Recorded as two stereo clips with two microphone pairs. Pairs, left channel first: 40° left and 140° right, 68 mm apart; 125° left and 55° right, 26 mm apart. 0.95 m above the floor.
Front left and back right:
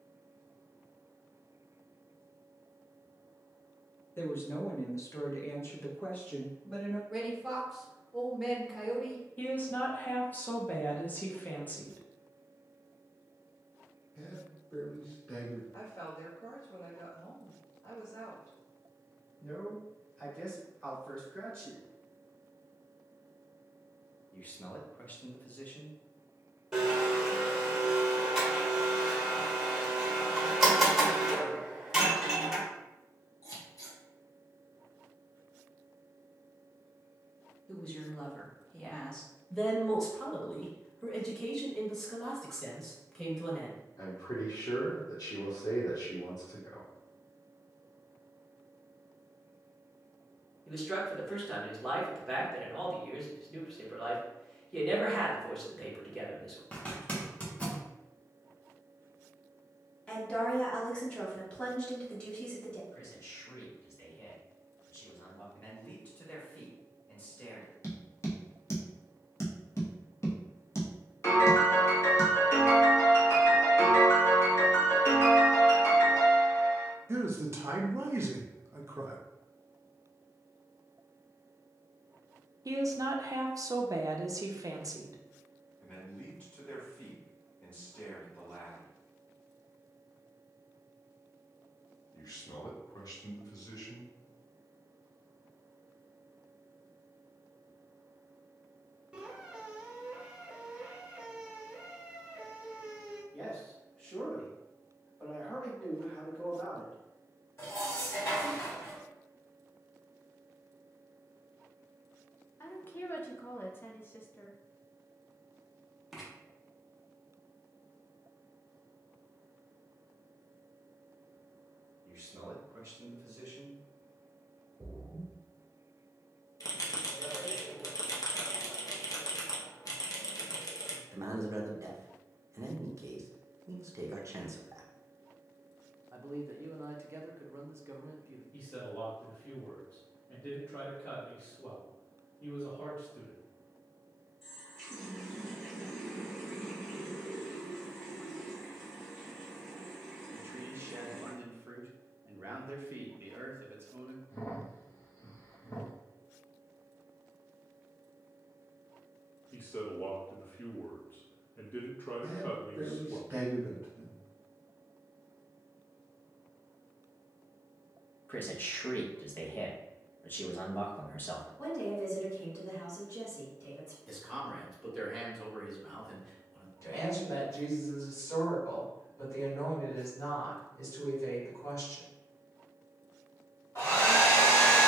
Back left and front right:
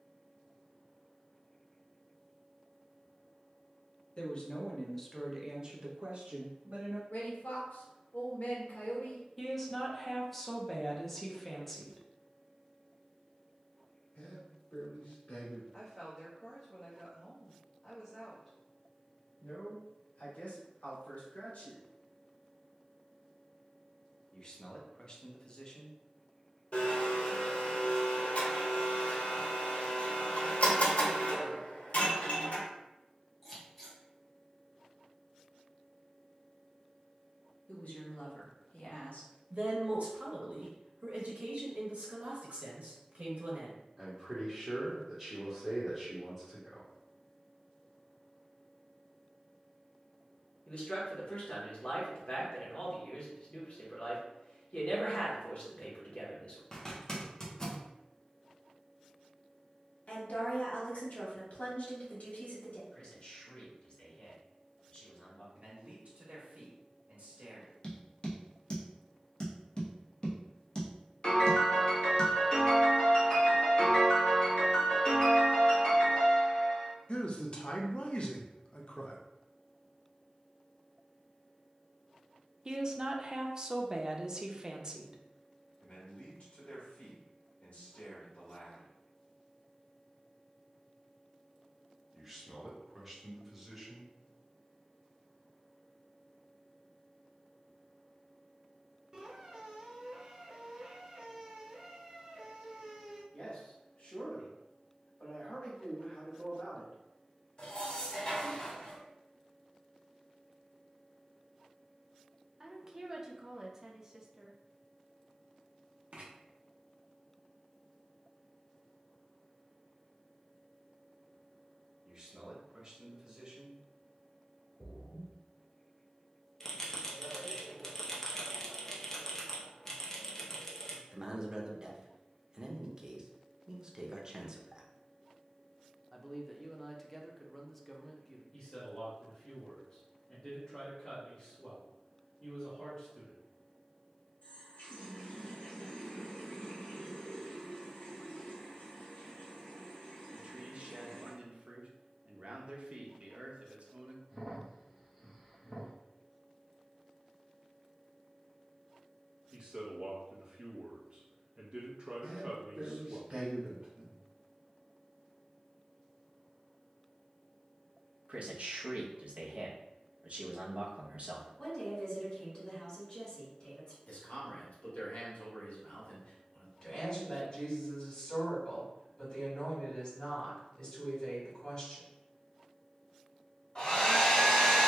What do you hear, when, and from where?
4.2 s a woman speaking: 90° left, 1.0 m; by 7.0 s 35° right, 1.3 m
7.1 s a woman speaking: 130° left, 1.0 m
9.4 s a woman speaking: 60° left, 0.8 m
14.2 s a man speaking: 120° left, 1.4 m
15.7 s a woman speaking: 50° left, 1.0 m
19.4 s a man speaking: 115° left, 1.4 m
24.3 s a man speaking: 90° left, 0.7 m
26.7 s a blender: 140° left, 1.0 m
33.4 s scissors: 45° left, 1.3 m
37.7 s a woman speaking: 115° left, 1.1 m
39.5 s a woman speaking: 45° right, 1.2 m
44.0 s a man speaking: 40° left, 1.0 m
50.7 s a man speaking: 120° left, 1.2 m
56.7 s a zipper: 90° left, 0.9 m
60.1 s a woman speaking: 110° left, 1.3 m
62.9 s a man speaking: 75° left, 1.8 m
65.5 s a man speaking: 30° right, 1.4 m
67.8 s tapping: 75° left, 0.9 m
71.2 s a piano: 80° left, 1.1 m
77.1 s a man speaking: 175° left, 0.5 m
82.7 s a woman speaking: 115° right, 0.5 m
85.8 s a man speaking: 105° left, 1.5 m
92.1 s a man speaking: 35° left, 1.0 m
99.1 s a squeak: 80° right, 0.6 m
103.3 s a man speaking: 110° left, 1.7 m
107.6 s dishes clattering: 80° left, 1.8 m
112.6 s a woman speaking: 15° left, 0.6 m
116.1 s writing: 55° right, 1.0 m
122.0 s a man speaking: 100° right, 1.0 m
124.8 s a splash: 165° left, 0.7 m
126.6 s a bell: 60° left, 0.7 m
131.1 s a man speaking: 110° right, 0.6 m
136.1 s a man speaking: 155° right, 0.6 m
138.5 s a man speaking: 80° left, 1.0 m
144.4 s a running tap: 125° left, 1.5 m
150.3 s a man speaking: 90° right, 0.7 m
154.3 s a crack: 35° left, 0.9 m
159.5 s a man speaking: 10° right, 0.9 m
162.2 s a man speaking: 100° right, 1.3 m
168.3 s a man speaking: 15° right, 0.8 m
171.6 s a woman speaking: 85° left, 1.9 m
174.1 s a man speaking: 125° left, 1.3 m
176.8 s a woman speaking: 75° left, 1.8 m
183.8 s a hair dryer: 80° left, 1.9 m